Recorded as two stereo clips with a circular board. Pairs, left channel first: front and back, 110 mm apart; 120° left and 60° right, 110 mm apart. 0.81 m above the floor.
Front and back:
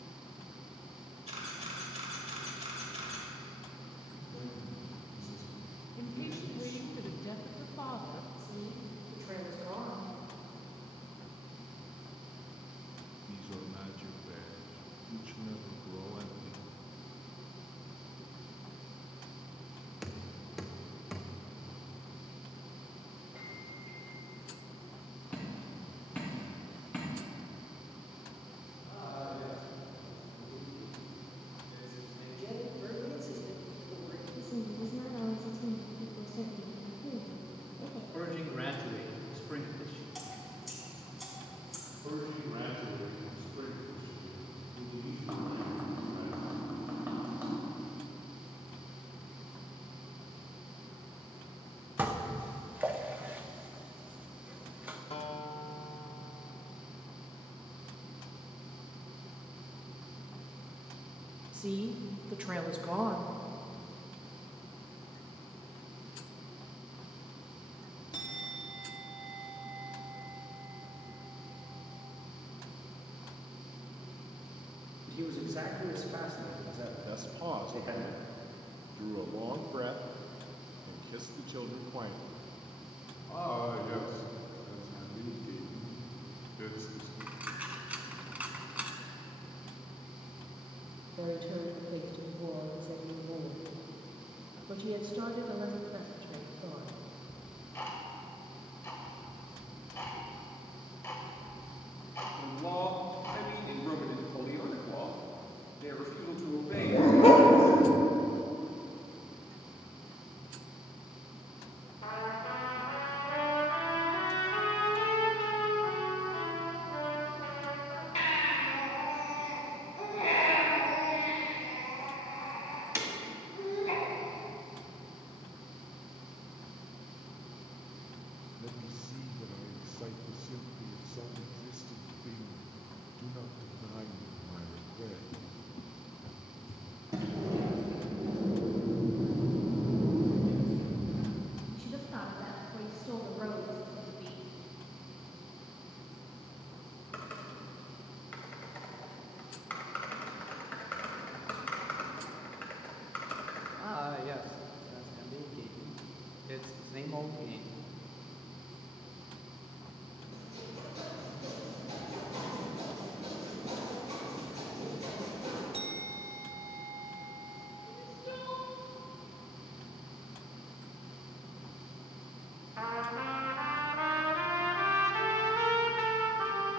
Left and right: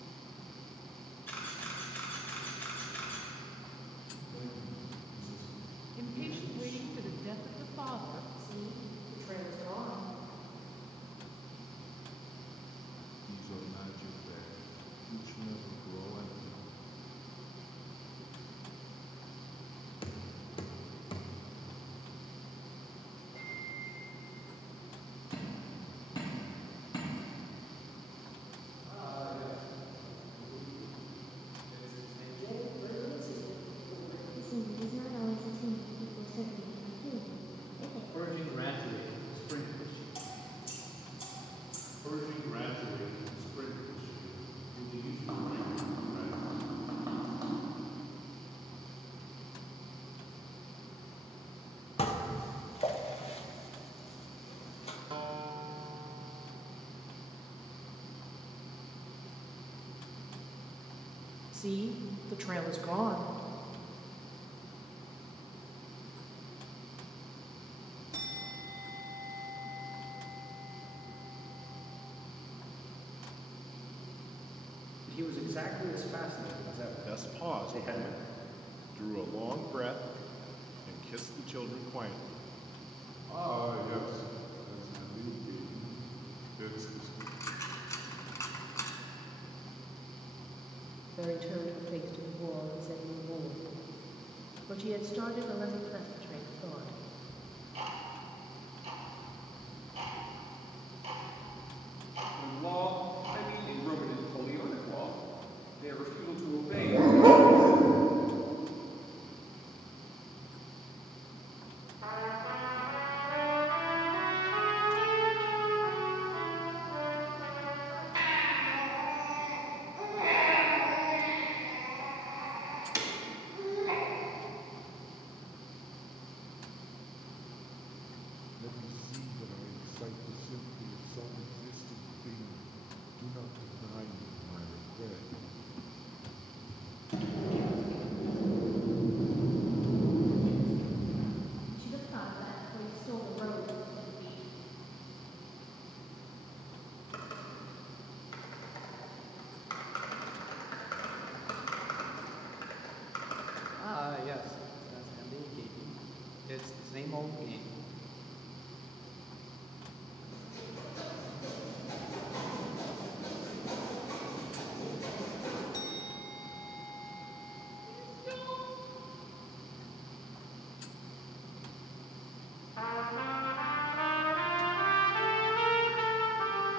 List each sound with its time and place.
1.3 s a camera shutter: 170° right, 2 m
4.0 s a man speaking: 55° left, 2.5 m
6.0 s a woman speaking: 5° right, 0.6 m
8.4 s a woman speaking: 120° right, 3 m
13.3 s a man speaking: 110° left, 0.8 m
20.0 s knocking: 90° left, 0.7 m
23.3 s a microwave: 105° left, 2 m
25.3 s hammering: 75° left, 3 m
28.8 s a man speaking: straight ahead, 4 m
32.4 s a man speaking: 90° left, 2.5 m
34.4 s a woman speaking: 50° left, 1.0 m
38.1 s a man speaking: 80° left, 1.8 m
40.1 s dripping: 90° left, 3 m
42.0 s a man speaking: 145° right, 4.5 m
45.3 s tapping: 110° right, 3 m
52.0 s dishes clattering: 105° left, 0.8 m
55.1 s a guitar: 20° right, 0.6 m
61.5 s a woman speaking: 125° right, 0.8 m
68.1 s a bell: 20° right, 1.3 m
75.1 s a man speaking: 130° right, 1.5 m
77.0 s a man speaking: 140° right, 0.7 m
83.3 s a man speaking: 50° right, 1.2 m
87.2 s a dropped coin: 120° left, 0.7 m
91.2 s a woman speaking: 140° right, 1.1 m
97.3 s ticking: 65° right, 1.5 m
102.4 s a man speaking: 60° left, 1.6 m
106.7 s a dog barking: 15° right, 1.6 m
112.0 s a trumpet: 15° right, 2 m
118.2 s a baby crying: 10° right, 2 m
123.0 s breaking glass: 115° right, 1.4 m
128.6 s a man speaking: 115° right, 0.5 m
135.3 s a cupboard door: 20° left, 0.6 m
137.1 s a sliding door: 125° left, 2.5 m
141.7 s a woman speaking: 85° left, 1.2 m
147.1 s typing on a keyboard: 75° left, 1.4 m
153.8 s a man speaking: 130° right, 0.6 m
160.3 s sawing: straight behind, 3.5 m
165.7 s a bell: 170° left, 0.7 m
167.8 s crying: 20° left, 1.2 m
172.8 s a trumpet: 130° left, 1.2 m